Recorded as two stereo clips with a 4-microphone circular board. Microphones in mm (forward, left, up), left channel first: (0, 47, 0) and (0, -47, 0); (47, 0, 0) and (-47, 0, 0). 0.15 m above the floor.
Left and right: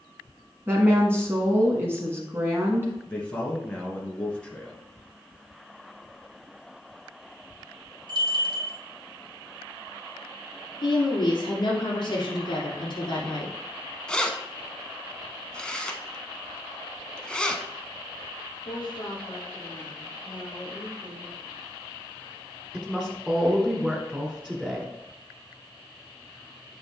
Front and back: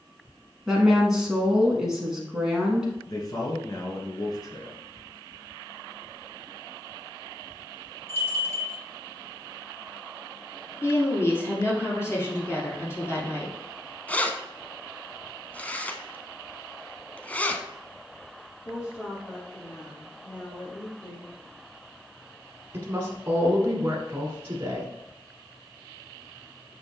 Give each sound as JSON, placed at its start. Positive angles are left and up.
{"t": 0.7, "sound": "a woman speaking", "azimuth_deg": -100, "distance_m": 1.2}
{"t": 3.1, "sound": "a man speaking", "azimuth_deg": 20, "distance_m": 1.8}
{"t": 8.1, "sound": "a bell", "azimuth_deg": -60, "distance_m": 1.6}
{"t": 10.8, "sound": "a woman speaking", "azimuth_deg": 60, "distance_m": 3.0}
{"t": 14.1, "sound": "keys jangling", "azimuth_deg": 30, "distance_m": 0.7}
{"t": 18.6, "sound": "a woman speaking", "azimuth_deg": 55, "distance_m": 3.0}
{"t": 22.7, "sound": "a woman speaking", "azimuth_deg": -160, "distance_m": 1.5}